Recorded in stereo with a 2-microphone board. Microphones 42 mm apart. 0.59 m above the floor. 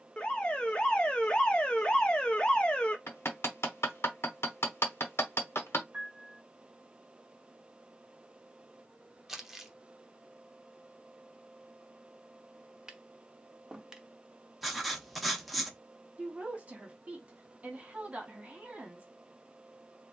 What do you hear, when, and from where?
0.2 s an alarm: 25° left (ahead or behind), 0.7 m
3.1 s hammering: 70° left (ahead or behind), 1.0 m
5.9 s a piano: 30° right (ahead or behind), 1.4 m
9.3 s crumpling: 5° right (ahead or behind), 0.7 m
12.9 s tapping: 20° right (ahead or behind), 0.6 m
14.6 s writing: centre (ahead or behind), 0.8 m
16.2 s a woman speaking: 30° right (ahead or behind), 1.4 m